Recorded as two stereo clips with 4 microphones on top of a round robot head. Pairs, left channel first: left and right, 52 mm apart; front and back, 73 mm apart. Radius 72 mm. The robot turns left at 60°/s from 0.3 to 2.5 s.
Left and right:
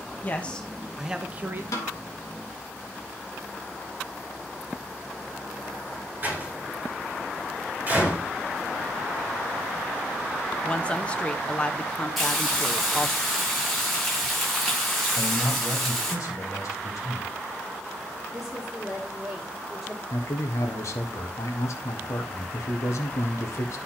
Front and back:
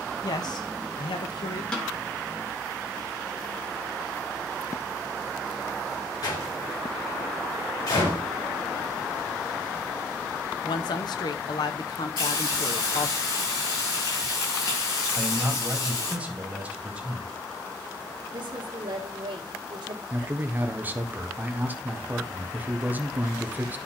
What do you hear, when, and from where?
0.2 s a man speaking: 35° left, 0.8 m; by 1.6 s 45° right, 0.8 m
1.7 s a snare drum: 80° left, 1.9 m; by 2.0 s 60° left, 1.9 m
6.2 s a door slam: 35° right, 4.5 m
10.6 s a woman speaking: 20° left, 0.9 m
12.2 s frying: straight ahead, 7.5 m
15.2 s a man speaking: 110° left, 3 m
18.3 s a woman speaking: 170° right, 2 m
20.1 s a man speaking: 120° left, 1.5 m